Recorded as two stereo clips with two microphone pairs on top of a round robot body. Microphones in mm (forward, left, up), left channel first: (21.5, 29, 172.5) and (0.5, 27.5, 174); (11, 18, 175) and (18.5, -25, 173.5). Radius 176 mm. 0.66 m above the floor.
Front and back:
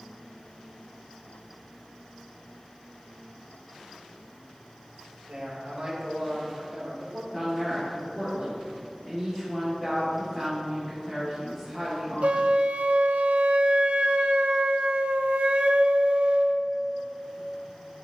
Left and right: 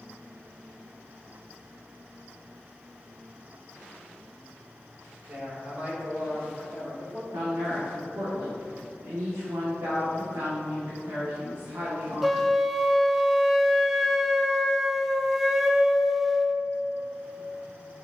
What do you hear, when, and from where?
5.3 s a man speaking: 135° right, 3 m
7.3 s a woman speaking: 90° right, 2 m
12.2 s a flute: 165° right, 0.6 m